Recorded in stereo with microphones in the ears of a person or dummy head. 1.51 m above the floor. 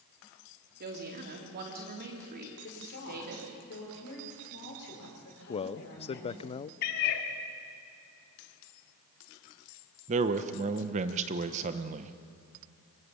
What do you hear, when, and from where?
0.8 s a woman speaking: 50° right (ahead or behind), 4 m
2.6 s a woman speaking: 55° left (ahead or behind), 5.5 m
5.5 s a man speaking: 30° left (ahead or behind), 0.6 m
6.8 s a cat meowing: 55° left (ahead or behind), 1.7 m
10.1 s a man speaking: 40° right (ahead or behind), 1.3 m